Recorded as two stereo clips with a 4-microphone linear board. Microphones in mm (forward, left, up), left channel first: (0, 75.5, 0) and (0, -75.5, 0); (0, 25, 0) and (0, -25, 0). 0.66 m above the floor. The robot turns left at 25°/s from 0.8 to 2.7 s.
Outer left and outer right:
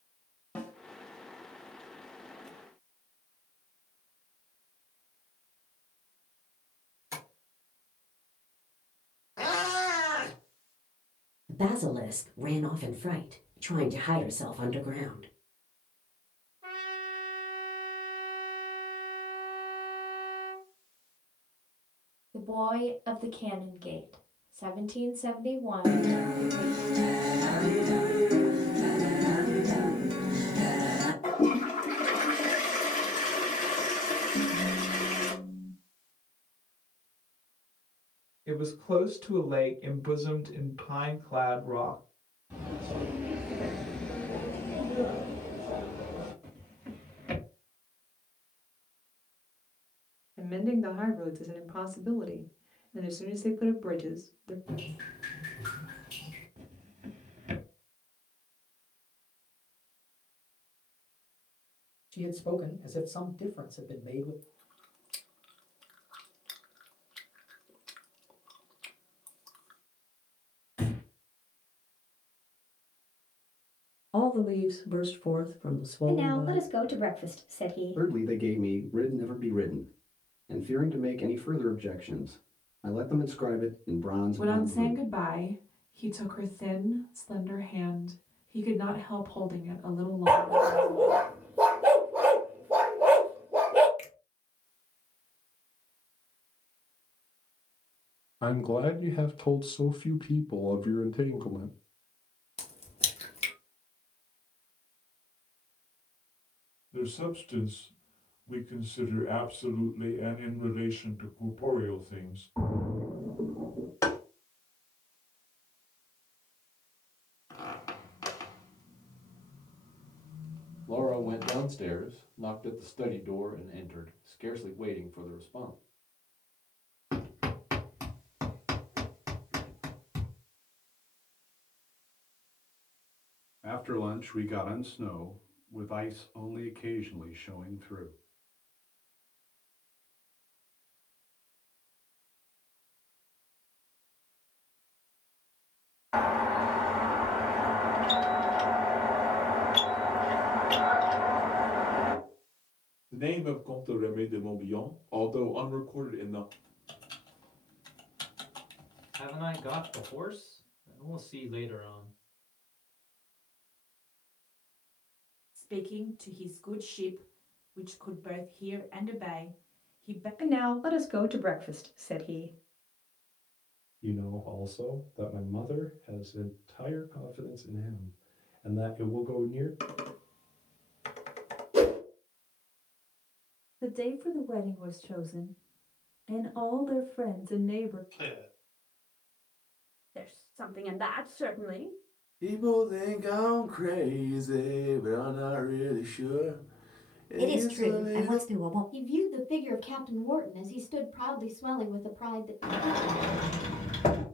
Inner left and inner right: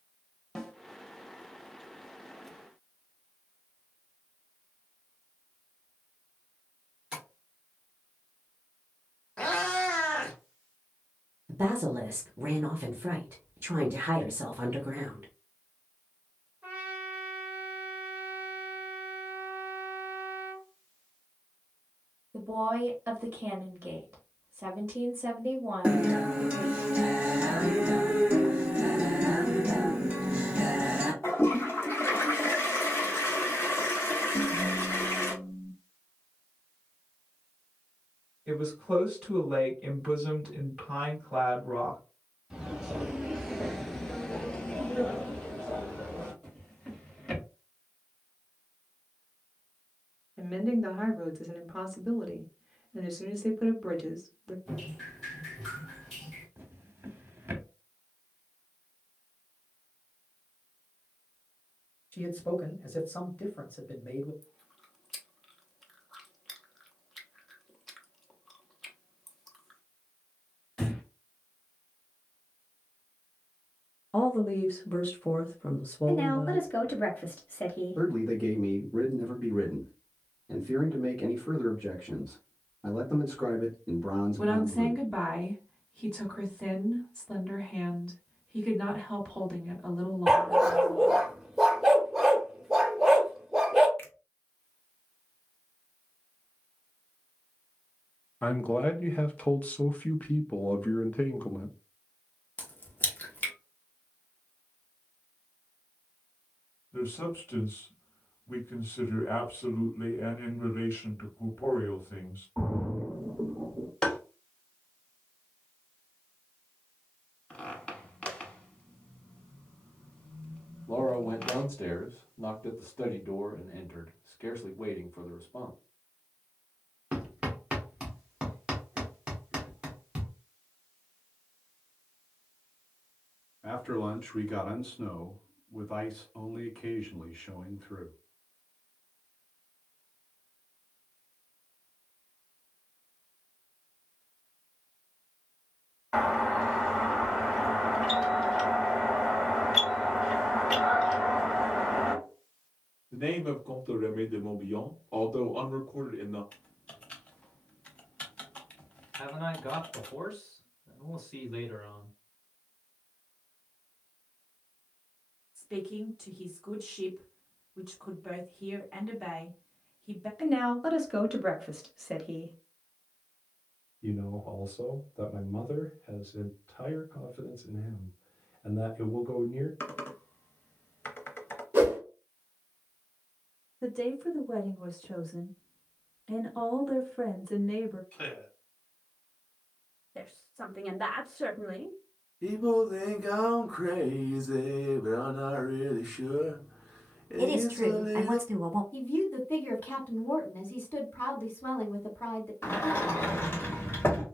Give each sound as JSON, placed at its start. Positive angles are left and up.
{"t": 0.6, "sound": "a snare drum", "side_deg": 10, "distance_m": 0.8}
{"t": 7.1, "sound": "tapping", "side_deg": -20, "distance_m": 1.4}
{"t": 9.4, "sound": "a cat meowing", "side_deg": 20, "distance_m": 1.3}
{"t": 11.5, "sound": "a woman speaking", "side_deg": -40, "distance_m": 0.8}
{"t": 16.6, "sound": "a trumpet", "side_deg": -30, "distance_m": 1.2}
{"t": 22.3, "sound": "a woman speaking", "side_deg": -35, "distance_m": 1.1}
{"t": 25.8, "sound": "a guitar", "side_deg": -30, "distance_m": 1.0}
{"t": 31.2, "sound": "a toilet flushing", "side_deg": 55, "distance_m": 0.9}
{"t": 34.3, "sound": "a ringtone", "side_deg": 55, "distance_m": 0.9}
{"t": 38.5, "sound": "a woman speaking", "side_deg": -10, "distance_m": 2.0}
{"t": 42.5, "sound": "footsteps", "side_deg": -15, "distance_m": 1.3}
{"t": 46.4, "sound": "a drawer", "side_deg": 5, "distance_m": 1.6}
{"t": 50.4, "sound": "a woman speaking", "side_deg": 0, "distance_m": 1.0}
{"t": 54.7, "sound": "dripping", "side_deg": 0, "distance_m": 2.0}
{"t": 56.6, "sound": "a drawer", "side_deg": -50, "distance_m": 0.7}
{"t": 62.1, "sound": "a man speaking", "side_deg": 35, "distance_m": 1.1}
{"t": 64.4, "sound": "chewing", "side_deg": 5, "distance_m": 0.7}
{"t": 70.8, "sound": "breathing", "side_deg": 10, "distance_m": 1.1}
{"t": 74.1, "sound": "a woman speaking", "side_deg": 35, "distance_m": 0.6}
{"t": 76.1, "sound": "a woman speaking", "side_deg": 40, "distance_m": 1.2}
{"t": 78.0, "sound": "a man speaking", "side_deg": 5, "distance_m": 1.4}
{"t": 84.4, "sound": "a woman speaking", "side_deg": 15, "distance_m": 1.3}
{"t": 90.3, "sound": "a dog barking", "side_deg": -10, "distance_m": 0.7}
{"t": 94.0, "sound": "a finger snap", "side_deg": 50, "distance_m": 0.8}
{"t": 98.4, "sound": "a man speaking", "side_deg": 35, "distance_m": 0.5}
{"t": 102.6, "sound": "a crack", "side_deg": 40, "distance_m": 0.9}
{"t": 106.9, "sound": "a man speaking", "side_deg": 55, "distance_m": 1.3}
{"t": 112.6, "sound": "a splash", "side_deg": 5, "distance_m": 1.1}
{"t": 114.0, "sound": "tapping", "side_deg": 20, "distance_m": 0.7}
{"t": 117.5, "sound": "a squeak", "side_deg": 25, "distance_m": 0.8}
{"t": 120.9, "sound": "a man speaking", "side_deg": 55, "distance_m": 1.1}
{"t": 127.1, "sound": "hammering", "side_deg": -20, "distance_m": 1.4}
{"t": 133.6, "sound": "a man speaking", "side_deg": 10, "distance_m": 1.3}
{"t": 146.1, "sound": "a doorbell", "side_deg": 0, "distance_m": 1.2}
{"t": 153.1, "sound": "a man speaking", "side_deg": -5, "distance_m": 1.8}
{"t": 156.5, "sound": "typing on a keyboard", "side_deg": 30, "distance_m": 0.7}
{"t": 159.2, "sound": "a man speaking", "side_deg": 5, "distance_m": 2.5}
{"t": 165.6, "sound": "a woman speaking", "side_deg": -5, "distance_m": 1.3}
{"t": 170.4, "sound": "a woman speaking", "side_deg": -5, "distance_m": 0.9}
{"t": 174.0, "sound": "a man speaking", "side_deg": 45, "distance_m": 1.6}
{"t": 179.8, "sound": "typing on a keyboard", "side_deg": 45, "distance_m": 0.6}
{"t": 181.7, "sound": "a whoosh", "side_deg": -45, "distance_m": 0.9}
{"t": 183.8, "sound": "a woman speaking", "side_deg": 10, "distance_m": 1.4}
{"t": 188.1, "sound": "a man speaking", "side_deg": 30, "distance_m": 1.8}
{"t": 190.2, "sound": "a woman speaking", "side_deg": 5, "distance_m": 1.1}
{"t": 192.4, "sound": "singing", "side_deg": -5, "distance_m": 1.7}
{"t": 197.4, "sound": "a woman speaking", "side_deg": -55, "distance_m": 0.9}
{"t": 198.9, "sound": "a woman speaking", "side_deg": 50, "distance_m": 1.3}
{"t": 202.6, "sound": "a sliding door", "side_deg": 50, "distance_m": 1.4}